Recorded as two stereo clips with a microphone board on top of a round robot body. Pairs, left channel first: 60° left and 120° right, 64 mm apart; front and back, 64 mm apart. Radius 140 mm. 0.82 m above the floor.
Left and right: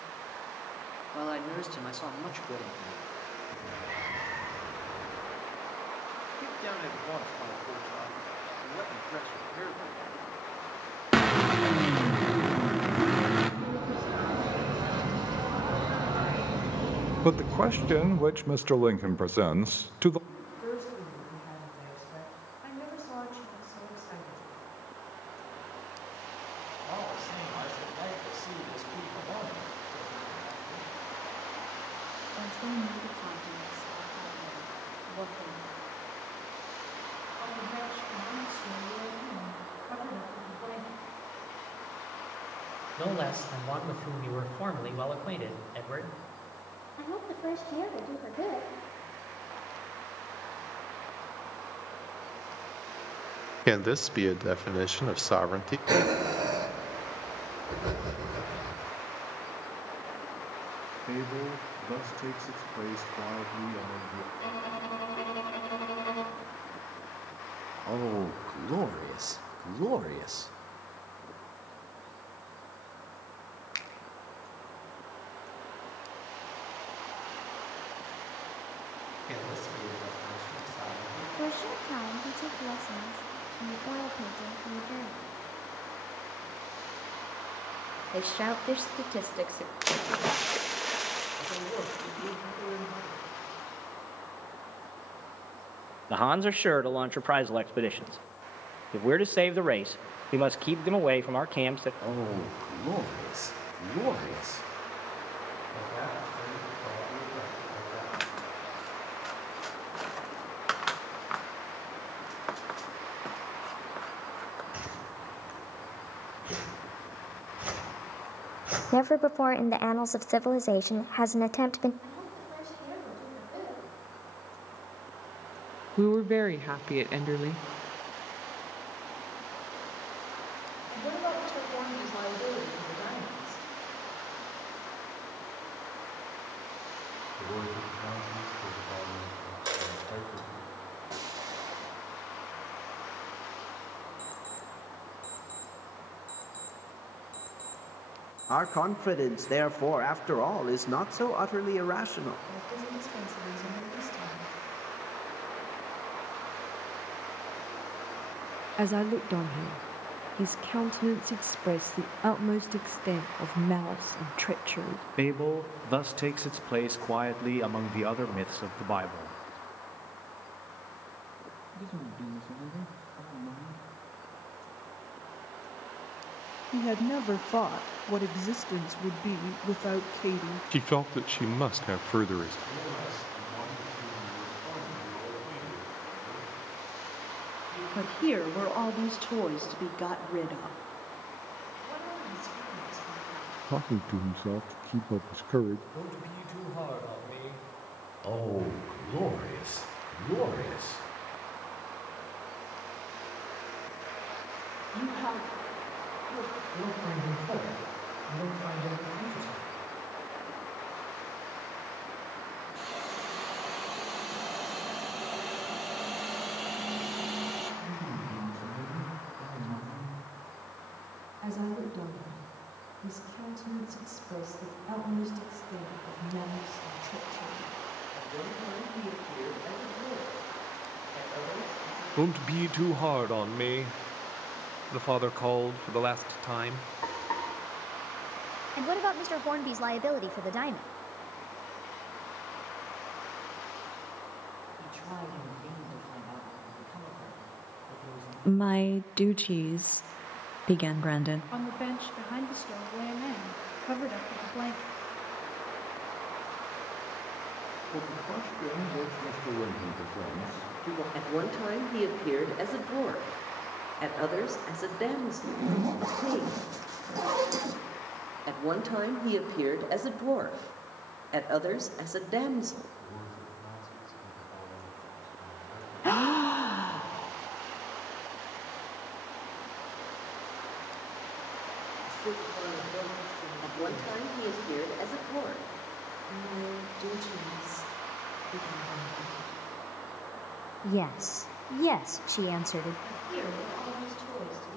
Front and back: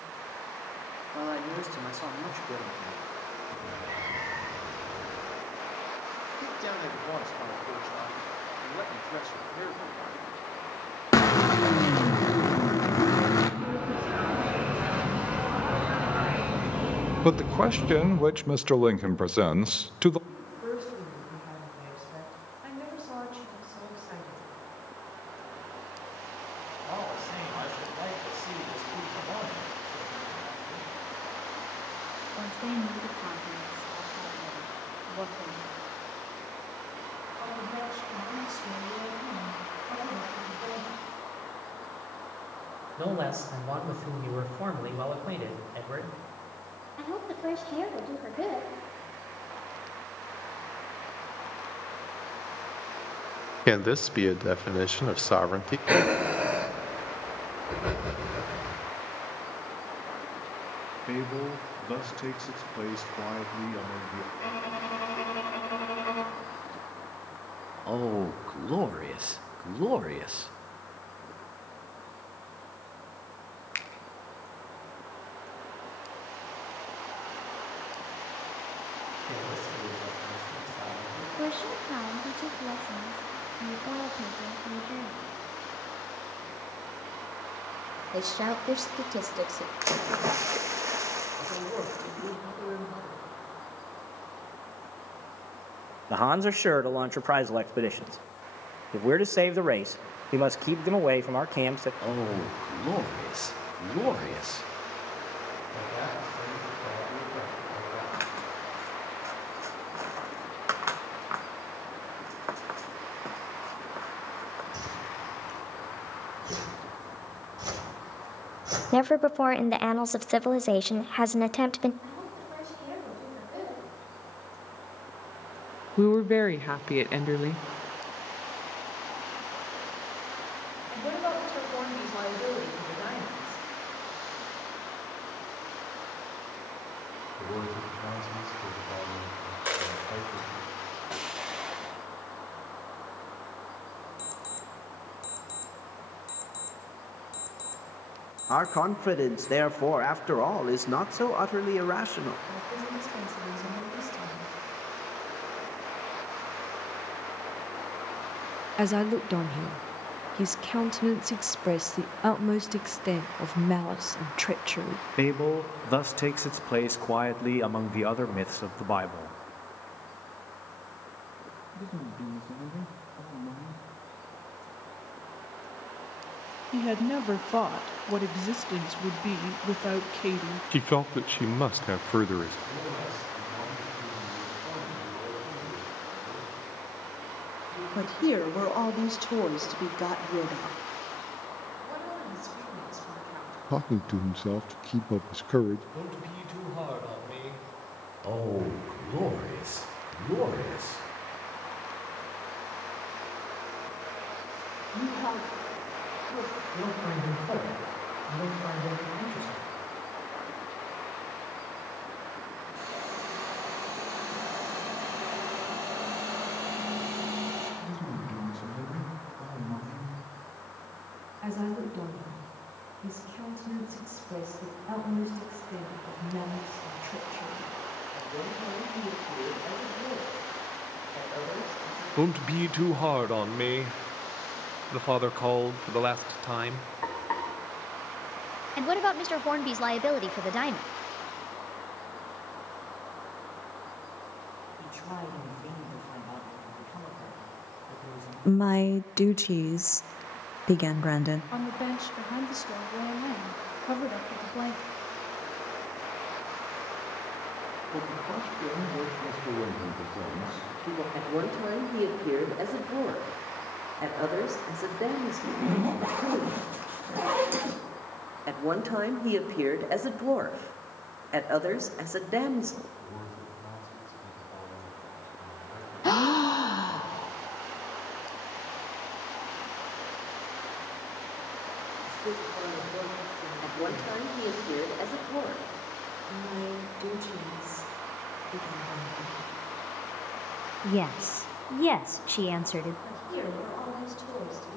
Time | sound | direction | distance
1.1 | a man speaking | 140° left | 2.5 m
3.5 | a cat meowing | 165° right | 8 m
6.4 | a man speaking | 5° right | 2 m
11.1 | a drill | 35° right | 1.6 m
13.6 | a sliding door | 115° right | 2.5 m
17.2 | a man speaking | 120° right | 0.8 m
20.3 | a woman speaking | 110° left | 5.5 m
26.8 | a man speaking | 135° right | 7 m
32.4 | a woman speaking | 115° right | 1.8 m
37.4 | a woman speaking | straight behind | 7 m
43.0 | a man speaking | 130° left | 3.5 m
47.0 | a woman speaking | 75° left | 3.5 m
53.7 | a man speaking | 50° right | 0.9 m
55.9 | breathing | 115° right | 2.5 m
61.1 | a man speaking | 80° right | 1.7 m
64.3 | a violin | 45° left | 2.5 m
67.9 | a man speaking | 110° right | 1.0 m
73.8 | a finger snap | 50° left | 1.7 m
79.3 | a man speaking | 150° left | 7.5 m
81.4 | a woman speaking | 110° left | 1.7 m
88.1 | a woman speaking | 175° left | 1.8 m
89.8 | a splash | 150° left | 1.6 m
91.4 | a man speaking | 110° left | 3.5 m
96.1 | a man speaking | straight behind | 0.9 m
102.0 | a man speaking | 85° right | 2 m
105.7 | a man speaking | 10° left | 6.5 m
108.1 | scissors | 155° left | 1.2 m
114.7 | a whoosh | 175° left | 3.5 m
118.9 | a woman speaking | 80° left | 0.8 m
122.0 | a woman speaking | 150° right | 8.5 m
126.0 | a woman speaking | 60° right | 0.7 m
130.9 | a woman speaking | 55° left | 6 m
137.4 | a man speaking | 20° left | 5.5 m
139.7 | a dropped coin | 120° right | 3.5 m
141.1 | an explosion | 105° right | 2 m
144.2 | an alarm clock | 5° right | 1.6 m
148.5 | a man speaking | 30° left | 1.3 m
152.5 | a woman speaking | 155° right | 4 m
158.8 | a woman speaking | 105° right | 0.7 m
165.2 | a man speaking | 55° right | 1.1 m
171.8 | a man speaking | 40° right | 2 m
176.7 | a woman speaking | 100° left | 0.8 m
180.7 | a man speaking | 15° left | 0.7 m
182.7 | a man speaking | 150° left | 10 m
187.9 | a woman speaking | 10° right | 1.6 m
191.8 | a woman speaking | 155° right | 7 m
193.7 | a man speaking | 80° right | 0.5 m
195.9 | a man speaking | 105° left | 5.5 m
198.2 | a man speaking | 125° left | 4 m
204.9 | a woman speaking | 20° right | 3.5 m
206.7 | a man speaking | 65° right | 5 m
212.8 | a hiss | 155° left | 7 m
217.8 | a man speaking | 90° right | 7.5 m
221.4 | a woman speaking | 130° right | 8 m
228.1 | a woman speaking | 65° right | 6.5 m
232.2 | a man speaking | 145° right | 0.8 m
237.0 | frying | 45° left | 7 m
238.8 | a woman speaking | 75° right | 0.7 m
244.8 | a man speaking | 55° right | 7.5 m
248.4 | a woman speaking | 5° left | 0.7 m
251.5 | a woman speaking | 5° right | 2.5 m
257.9 | a man speaking | 110° left | 2.5 m
261.1 | a woman speaking | 145° left | 2.5 m
265.4 | a zipper | 125° right | 2.5 m
268.5 | a woman speaking | 135° right | 2 m
273.0 | a man speaking | 45° left | 7 m
276.0 | a gasp | 5° left | 1.8 m
282.1 | a man speaking | 140° left | 4 m
283.6 | a woman speaking | 20° left | 3 m
286.3 | a woman speaking | 130° right | 5 m
290.8 | a woman speaking | 45° left | 1.1 m
293.0 | a woman speaking | 15° right | 6.5 m